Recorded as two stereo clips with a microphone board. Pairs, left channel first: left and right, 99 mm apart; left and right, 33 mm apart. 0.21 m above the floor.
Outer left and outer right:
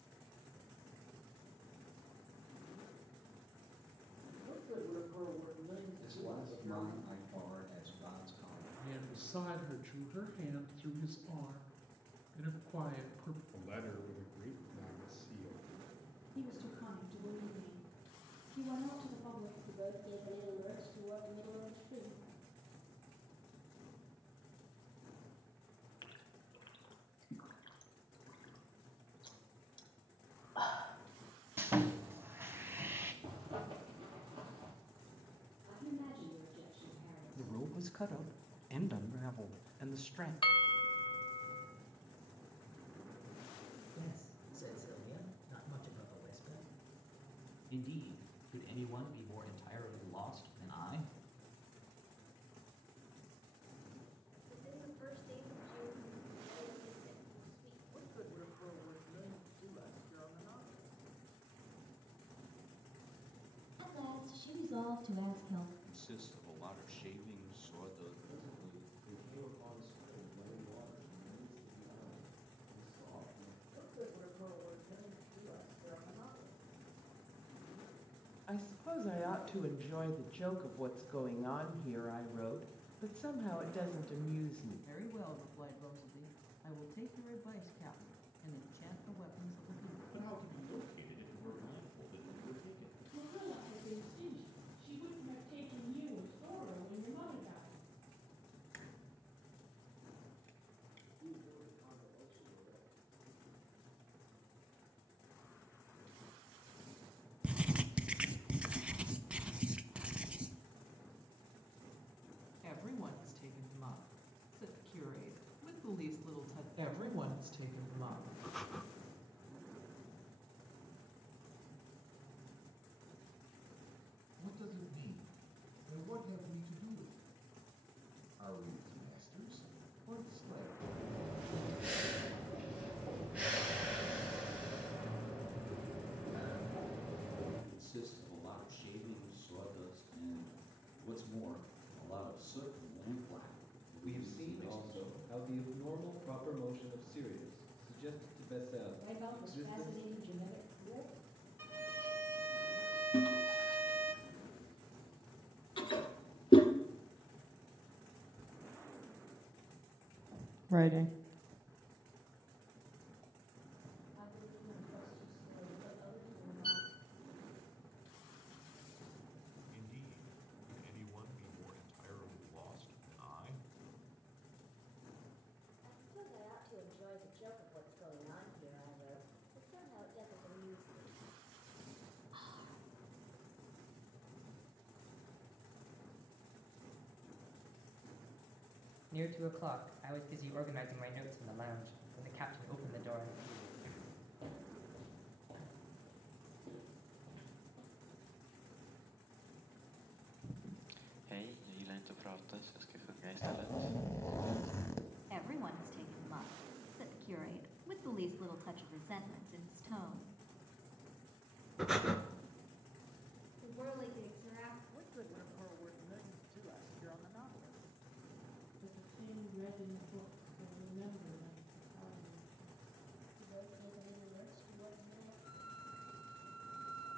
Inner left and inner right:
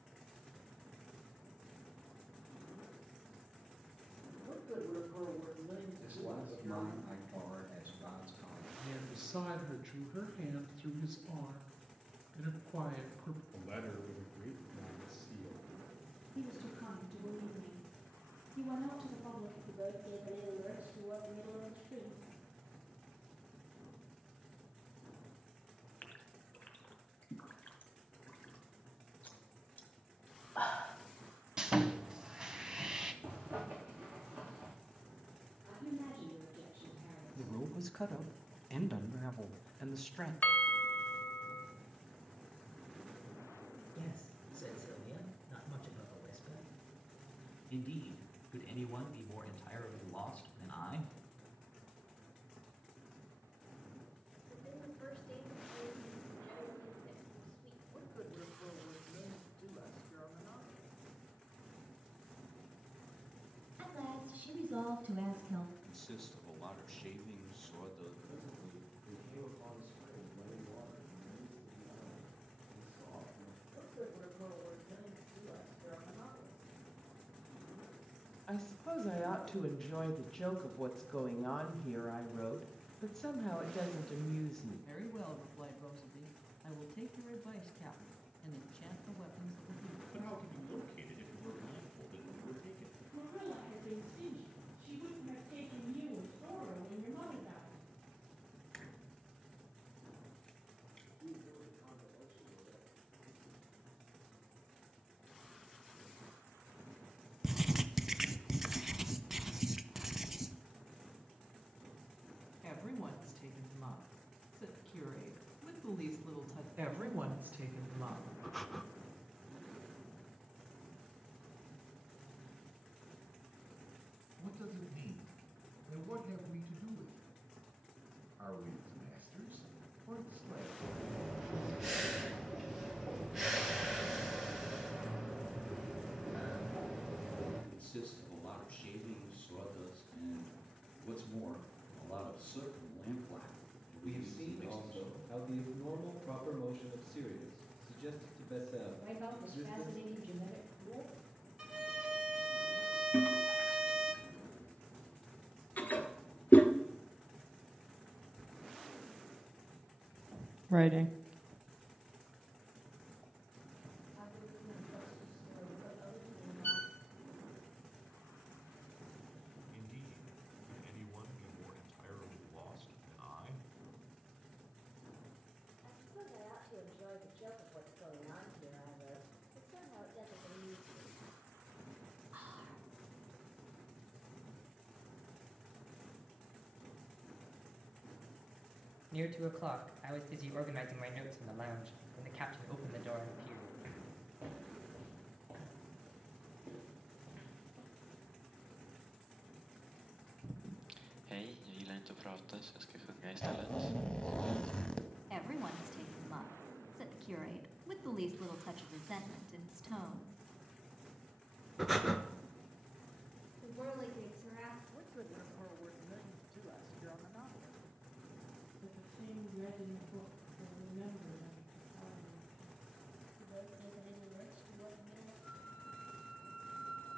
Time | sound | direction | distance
4.4 | a man speaking | 45° right (ahead or behind) | 6.5 m
6.0 | a man speaking | 40° right (ahead or behind) | 3.5 m
8.8 | a woman speaking | 10° right (ahead or behind) | 2.5 m
13.5 | a man speaking | 5° left (ahead or behind) | 2.5 m
16.4 | a woman speaking | 10° right (ahead or behind) | 4.5 m
19.7 | a woman speaking | 55° right (ahead or behind) | 2 m
26.0 | a gasp | 50° left (ahead or behind) | 1.9 m
31.6 | sawing | 25° right (ahead or behind) | 0.9 m
33.2 | a zipper | 55° right (ahead or behind) | 4.5 m
35.7 | a woman speaking | 60° right (ahead or behind) | 3.5 m
37.4 | a man speaking | 10° left (ahead or behind) | 1.2 m
40.4 | a bell | 55° left (ahead or behind) | 0.9 m
44.0 | a man speaking | 30° left (ahead or behind) | 3 m
47.7 | a man speaking | 35° left (ahead or behind) | 1.3 m
54.5 | a woman speaking | 15° left (ahead or behind) | 4 m
57.9 | a man speaking | 20° left (ahead or behind) | 2.5 m
63.8 | a woman speaking | 55° right (ahead or behind) | 1.8 m
65.8 | a man speaking | 10° left (ahead or behind) | 1.2 m
68.3 | a man speaking | 60° right (ahead or behind) | 6.5 m
73.7 | a man speaking | 60° right (ahead or behind) | 7 m
78.5 | a woman speaking | 10° left (ahead or behind) | 1.0 m
84.8 | a woman speaking | 30° left (ahead or behind) | 1.4 m
90.1 | a man speaking | 40° left (ahead or behind) | 3.5 m
93.0 | a woman speaking | 60° right (ahead or behind) | 7 m
98.7 | a crack | 20° left (ahead or behind) | 1.7 m
101.2 | a man speaking | 50° right (ahead or behind) | 4.5 m
107.4 | writing | 10° right (ahead or behind) | 0.5 m
112.6 | a woman speaking | centre (ahead or behind) | 1.8 m
116.8 | a woman speaking | 60° right (ahead or behind) | 2 m
118.4 | breathing | centre (ahead or behind) | 0.6 m
124.4 | a man speaking | 55° right (ahead or behind) | 2.5 m
130.8 | breathing | 10° right (ahead or behind) | 3 m
137.7 | a man speaking | 35° left (ahead or behind) | 3.5 m
144.0 | a man speaking | 10° left (ahead or behind) | 3 m
149.0 | a woman speaking | 50° right (ahead or behind) | 5 m
151.6 | a violin | 25° right (ahead or behind) | 1.2 m
153.1 | a toilet flushing | 55° left (ahead or behind) | 1.0 m
158.4 | writing | 35° right (ahead or behind) | 0.6 m
164.2 | a woman speaking | 60° right (ahead or behind) | 5.5 m
166.6 | a violin | 60° left (ahead or behind) | 1.3 m
169.7 | a man speaking | 5° right (ahead or behind) | 1.5 m
175.8 | a woman speaking | 15° right (ahead or behind) | 5 m
182.3 | whispering | 60° right (ahead or behind) | 2.5 m
189.1 | a man speaking | 25° right (ahead or behind) | 1.5 m
193.8 | footsteps | 60° right (ahead or behind) | 7.5 m
200.6 | singing | 20° right (ahead or behind) | 0.7 m
203.4 | a zipper | 30° left (ahead or behind) | 0.7 m
205.3 | a woman speaking | 15° right (ahead or behind) | 1.3 m
211.8 | breathing | 5° right (ahead or behind) | 1.0 m
213.6 | a woman speaking | 15° right (ahead or behind) | 4 m
214.9 | a man speaking | centre (ahead or behind) | 1.3 m
218.8 | a woman speaking | 20° right (ahead or behind) | 3 m
223.4 | a woman speaking | 35° right (ahead or behind) | 2.0 m
225.4 | a flute | 55° right (ahead or behind) | 4.5 m